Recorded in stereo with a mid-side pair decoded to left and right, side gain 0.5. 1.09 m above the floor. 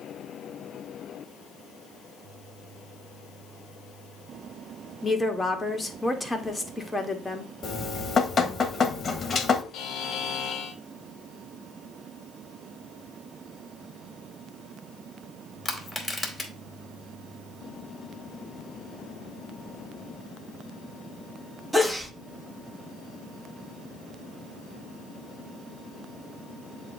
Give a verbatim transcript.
Neither robbers nor Tempest befriended them.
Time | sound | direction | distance
5.0 | a woman speaking | 15° left | 1.5 m
7.6 | dripping | 35° left | 1.3 m
9.7 | a buzzer | 60° left | 0.8 m
15.7 | crushing | 15° left | 2.5 m
21.7 | a sneeze | 5° right | 1.3 m